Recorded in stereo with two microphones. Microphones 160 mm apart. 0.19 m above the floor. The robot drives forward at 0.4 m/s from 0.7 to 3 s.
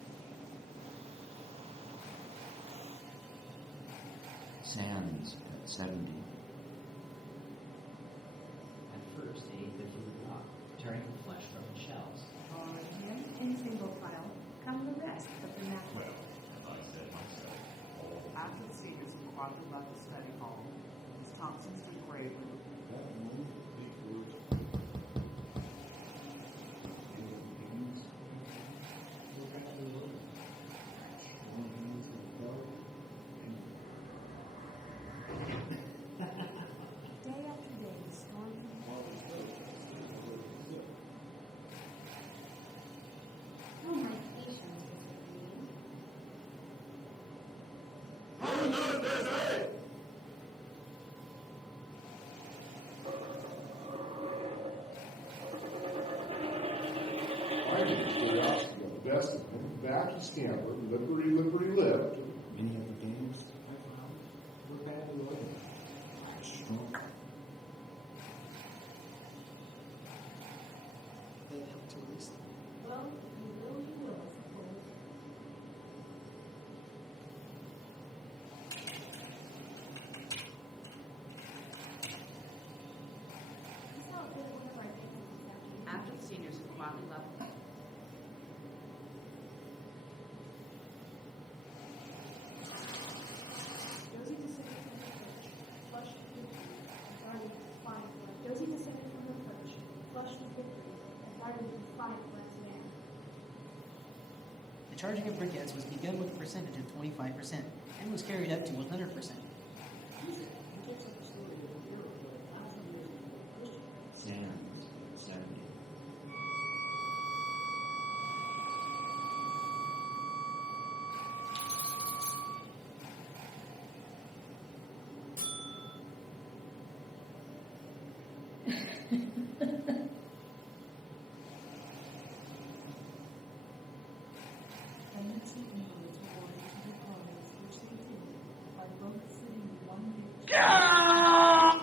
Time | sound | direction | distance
4.6 | a man speaking | 25° right (ahead or behind) | 1.2 m
8.9 | a man speaking | 5° left (ahead or behind) | 4 m
12.5 | a woman speaking | 20° left (ahead or behind) | 3 m
15.9 | a man speaking | 30° right (ahead or behind) | 1.8 m
18.4 | a woman speaking | 15° left (ahead or behind) | 2 m
22.7 | a man speaking | 50° right (ahead or behind) | 3 m
24.5 | tapping | 30° right (ahead or behind) | 1.5 m
27.0 | a man speaking | 65° right (ahead or behind) | 3.5 m
33.7 | an explosion | 65° left (ahead or behind) | 5 m
35.7 | laughter | 50° left (ahead or behind) | 1.7 m
37.2 | a woman speaking | 15° right (ahead or behind) | 1.1 m
38.8 | a man speaking | 75° right (ahead or behind) | 6 m
43.8 | a woman speaking | 75° right (ahead or behind) | 8 m
48.4 | a shout | 5° left (ahead or behind) | 2 m
53.0 | a dropped coin | 40° right (ahead or behind) | 1.2 m
57.6 | a man speaking | 70° left (ahead or behind) | 5 m
62.4 | a man speaking | 45° left (ahead or behind) | 2.5 m
66.9 | a clap | 5° right (ahead or behind) | 2 m
71.5 | a man speaking | 5° right (ahead or behind) | 1.9 m
72.8 | a woman speaking | 40° right (ahead or behind) | 6 m
78.7 | typing on a keyboard | 25° left (ahead or behind) | 6 m
83.9 | a woman speaking | 40° left (ahead or behind) | 1.8 m
85.9 | a woman speaking | 5° left (ahead or behind) | 3 m
87.4 | a splash | 60° right (ahead or behind) | 3 m
92.6 | crumpling | 30° left (ahead or behind) | 3.5 m
94.1 | a woman speaking | 50° left (ahead or behind) | 4.5 m
98.4 | a woman speaking | 40° left (ahead or behind) | 4.5 m
104.9 | a man speaking | 5° left (ahead or behind) | 1.4 m
110.2 | a man speaking | 40° left (ahead or behind) | 3 m
114.1 | a man speaking | 45° right (ahead or behind) | 4 m
116.2 | a violin | 60° right (ahead or behind) | 7.5 m
121.5 | keys jangling | 35° left (ahead or behind) | 5 m
125.4 | a buzzer | 60° right (ahead or behind) | 6.5 m
128.6 | a giggle | 5° right (ahead or behind) | 3 m
135.1 | a woman speaking | 35° right (ahead or behind) | 1.9 m
140.5 | a scream | 10° right (ahead or behind) | 1.1 m